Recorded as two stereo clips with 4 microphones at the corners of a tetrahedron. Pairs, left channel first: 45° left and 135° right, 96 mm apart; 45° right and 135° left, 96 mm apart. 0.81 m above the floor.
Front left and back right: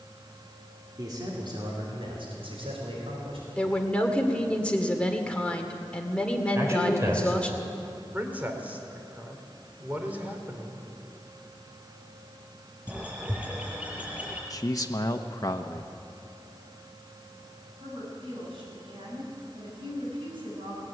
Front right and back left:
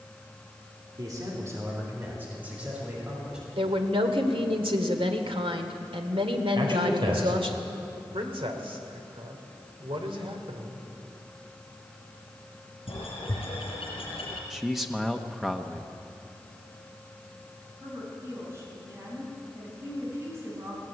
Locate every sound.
1.0 s a man speaking: 175° left, 2.5 m; by 3.5 s 145° right, 5.5 m
3.6 s a woman speaking: 125° left, 2.0 m
6.5 s a man speaking: 165° left, 3 m
8.1 s a man speaking: 150° left, 2.5 m
12.9 s a bird: 60° right, 5 m
14.5 s a man speaking: 50° left, 0.9 m
17.8 s a woman speaking: 165° right, 7.5 m